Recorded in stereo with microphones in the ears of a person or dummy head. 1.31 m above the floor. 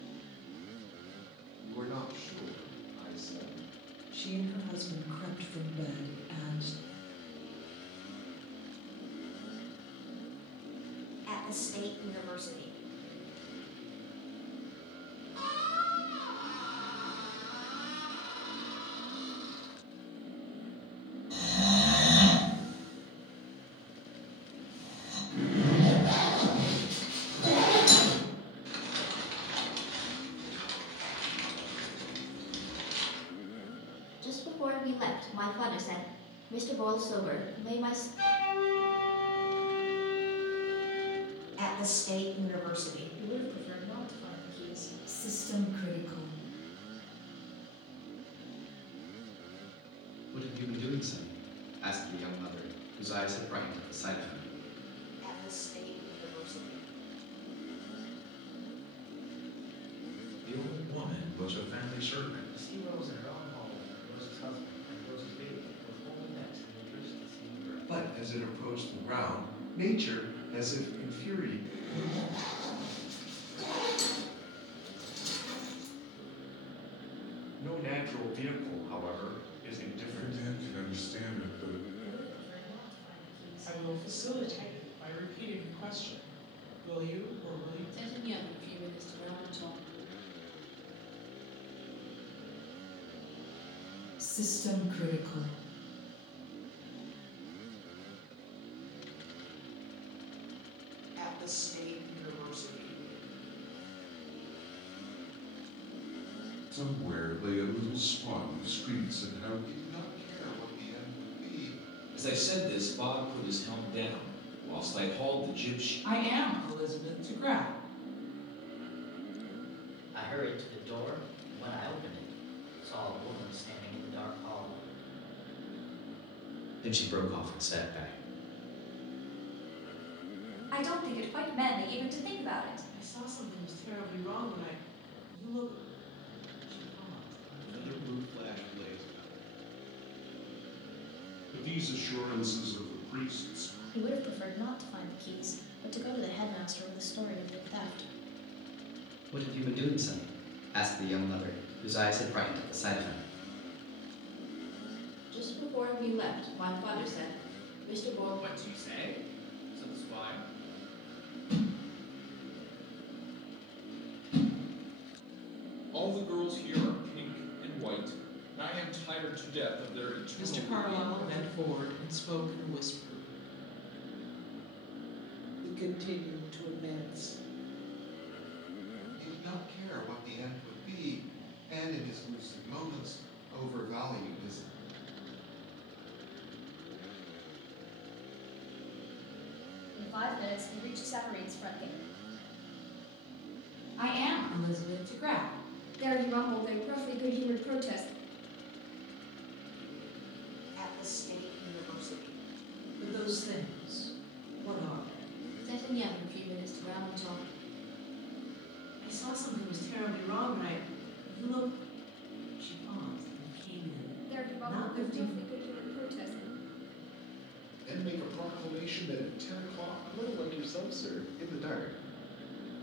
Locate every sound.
1.6 s a man speaking: 35° right (ahead or behind), 0.5 m
4.1 s a woman speaking: 10° left (ahead or behind), 0.7 m
11.3 s a woman speaking: 5° left (ahead or behind), 1.1 m
15.3 s a squeak: 50° right (ahead or behind), 0.7 m
21.3 s snoring: 35° right (ahead or behind), 1.0 m
25.3 s a zipper: 50° right (ahead or behind), 1.6 m
28.6 s crumpling: 50° right (ahead or behind), 0.6 m
34.2 s a woman speaking: 60° left (ahead or behind), 1.0 m
38.2 s a flute: 60° left (ahead or behind), 0.6 m
41.6 s a woman speaking: 30° right (ahead or behind), 1.8 m
43.2 s a woman speaking: 60° left (ahead or behind), 1.0 m
45.1 s a woman speaking: 15° right (ahead or behind), 1.5 m
50.3 s a man speaking: 60° right (ahead or behind), 1.6 m
55.2 s a woman speaking: 25° left (ahead or behind), 0.5 m
60.4 s a man speaking: 75° right (ahead or behind), 1.6 m
62.5 s a man speaking: 35° right (ahead or behind), 1.5 m
67.9 s a man speaking: 55° right (ahead or behind), 1.4 m
71.7 s a zipper: centre (ahead or behind), 0.6 m
77.6 s a man speaking: 5° left (ahead or behind), 0.9 m
80.1 s a man speaking: 10° left (ahead or behind), 0.6 m
82.0 s a woman speaking: 15° right (ahead or behind), 0.9 m
83.7 s a woman speaking: 70° right (ahead or behind), 1.4 m
87.9 s a woman speaking: 30° left (ahead or behind), 0.5 m
94.2 s a woman speaking: 55° left (ahead or behind), 1.1 m
101.2 s a woman speaking: 50° right (ahead or behind), 0.6 m
106.7 s a man speaking: 40° right (ahead or behind), 1.2 m
109.6 s a man speaking: 30° left (ahead or behind), 0.7 m
112.1 s a man speaking: 30° right (ahead or behind), 0.9 m
116.0 s a woman speaking: 50° right (ahead or behind), 1.6 m
120.1 s a man speaking: 40° right (ahead or behind), 1.7 m
126.8 s a man speaking: 35° left (ahead or behind), 0.6 m
130.7 s a woman speaking: 15° right (ahead or behind), 0.8 m
132.9 s a woman speaking: 30° right (ahead or behind), 1.5 m
137.7 s a man speaking: 50° right (ahead or behind), 0.5 m
141.5 s a man speaking: 30° right (ahead or behind), 1.8 m
143.9 s a woman speaking: 85° left, 0.6 m
149.3 s a man speaking: 10° left (ahead or behind), 0.9 m
155.3 s a woman speaking: 40° left (ahead or behind), 1.0 m
158.4 s a man speaking: 80° right, 1.7 m
161.5 s a whoosh: 20° right (ahead or behind), 1.8 m
165.9 s a man speaking: 25° right (ahead or behind), 0.6 m
170.4 s a woman speaking: 40° left (ahead or behind), 0.6 m
175.6 s a woman speaking: 85° right, 1.0 m
179.2 s a man speaking: 75° right (ahead or behind), 1.0 m
190.0 s a woman speaking: 20° left (ahead or behind), 0.6 m
194.0 s a woman speaking: 25° right (ahead or behind), 1.5 m
196.0 s a woman speaking: 45° right (ahead or behind), 0.5 m
200.8 s a woman speaking: 60° right (ahead or behind), 1.2 m
203.0 s a woman speaking: 45° right (ahead or behind), 0.8 m
205.6 s a woman speaking: 20° right (ahead or behind), 1.1 m
209.0 s a woman speaking: 35° right (ahead or behind), 1.7 m
214.3 s a woman speaking: 5° right (ahead or behind), 0.6 m
217.8 s a man speaking: 10° right (ahead or behind), 1.0 m
220.0 s a man speaking: centre (ahead or behind), 0.6 m